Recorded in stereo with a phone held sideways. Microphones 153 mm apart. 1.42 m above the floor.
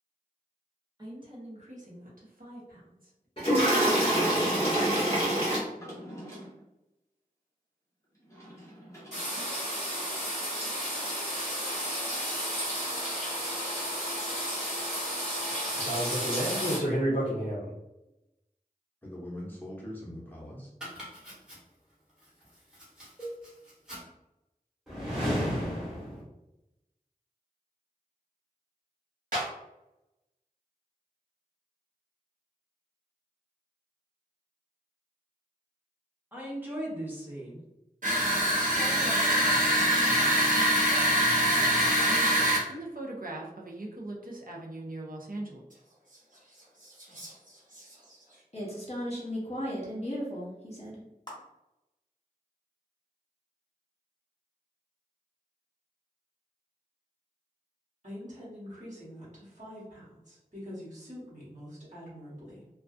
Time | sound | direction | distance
1.0 | a woman speaking | 25° right (ahead or behind) | 0.8 m
3.4 | a toilet flushing | 35° left (ahead or behind) | 1.3 m
5.7 | a drawer | 20° left (ahead or behind) | 0.7 m
9.1 | frying | 50° right (ahead or behind) | 1.2 m
15.8 | a man speaking | 50° left (ahead or behind) | 0.6 m
19.0 | a man speaking | 10° left (ahead or behind) | 0.8 m
20.8 | chopping | 5° right (ahead or behind) | 1.1 m
23.2 | a cowbell | 15° right (ahead or behind) | 0.8 m
24.9 | a whoosh | centre (ahead or behind) | 1.2 m
29.3 | a clap | 60° right (ahead or behind) | 1.4 m
36.3 | a woman speaking | 15° right (ahead or behind) | 0.9 m
38.0 | crushing | 60° right (ahead or behind) | 0.7 m
42.7 | a woman speaking | 70° right (ahead or behind) | 0.5 m
45.7 | whispering | 60° right (ahead or behind) | 0.9 m
48.5 | a woman speaking | 45° left (ahead or behind) | 0.8 m
51.3 | a clap | 30° left (ahead or behind) | 0.8 m
58.0 | a woman speaking | 55° right (ahead or behind) | 1.3 m